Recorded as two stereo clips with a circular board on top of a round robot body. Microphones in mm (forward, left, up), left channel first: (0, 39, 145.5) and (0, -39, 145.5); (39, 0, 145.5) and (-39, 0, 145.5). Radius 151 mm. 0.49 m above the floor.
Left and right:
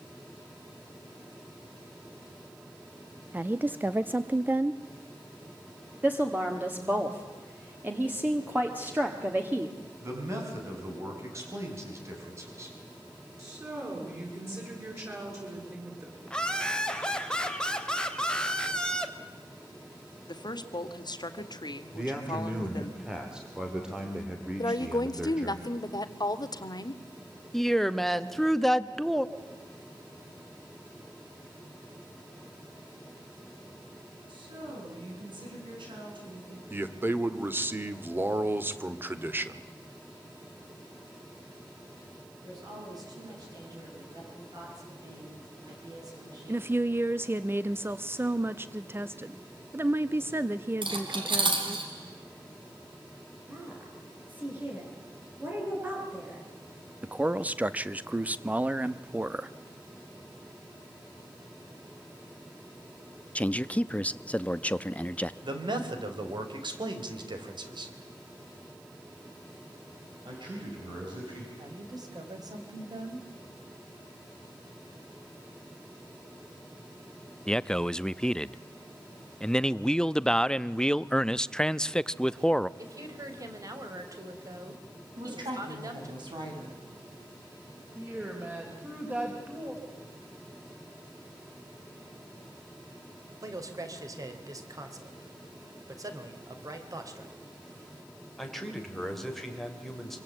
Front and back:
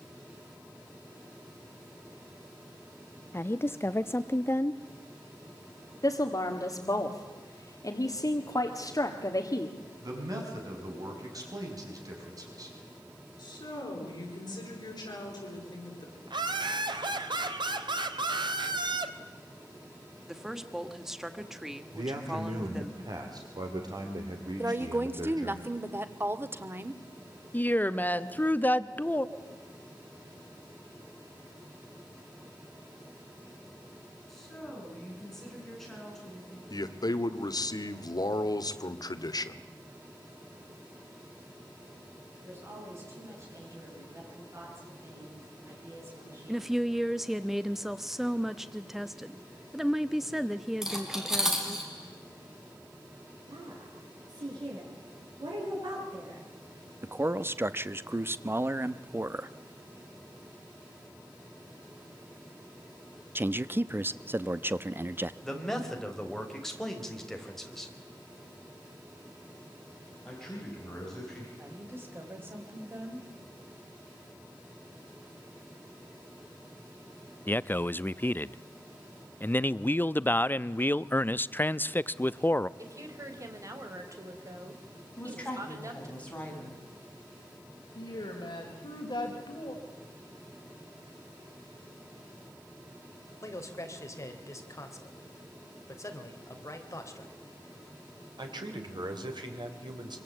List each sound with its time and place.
3.3 s a woman speaking: 40° right, 0.9 m
6.0 s a woman speaking: 30° right, 2 m
10.0 s a man speaking: 145° right, 5.5 m
13.4 s a woman speaking: 35° right, 9 m
16.3 s laughter: 170° left, 2.5 m
20.3 s a woman speaking: 95° left, 1.9 m
21.9 s a man speaking: 170° right, 2.5 m
24.6 s a woman speaking: 120° left, 1.5 m
27.5 s a woman speaking: 5° left, 1.2 m
34.3 s a woman speaking: 85° right, 6.5 m
36.7 s a man speaking: 30° right, 1.6 m
42.4 s a woman speaking: 125° right, 9.5 m
46.5 s a woman speaking: 100° right, 1.1 m
50.8 s cutlery clinking: 95° right, 4 m
53.5 s a woman speaking: 155° right, 8 m
57.0 s a man speaking: 150° right, 1.1 m
63.4 s a man speaking: 150° left, 0.9 m
65.4 s a man speaking: 85° right, 3.5 m
70.2 s a man speaking: 85° right, 5 m
71.6 s a woman speaking: 120° right, 4 m
77.5 s a man speaking: 20° left, 0.7 m
82.8 s a woman speaking: 135° right, 3.5 m
85.2 s a woman speaking: 75° right, 6 m
88.0 s a woman speaking: 25° right, 3.5 m
93.4 s a man speaking: 50° right, 3 m
98.4 s a man speaking: 175° left, 3.5 m